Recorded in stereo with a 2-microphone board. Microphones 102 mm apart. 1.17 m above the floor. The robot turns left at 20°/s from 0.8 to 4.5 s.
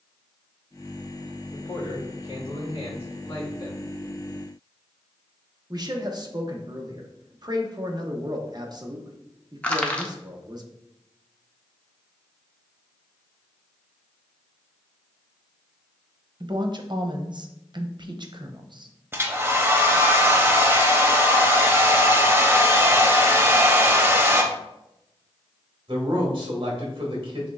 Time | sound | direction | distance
1.5 | a man speaking | 95° left | 2 m
5.7 | a man speaking | 40° right (ahead or behind) | 0.8 m
9.6 | crushing | 10° left (ahead or behind) | 0.6 m
16.4 | a woman speaking | 50° right (ahead or behind) | 0.6 m
19.1 | a hair dryer | 20° right (ahead or behind) | 0.7 m
25.9 | a man speaking | 55° right (ahead or behind) | 1.8 m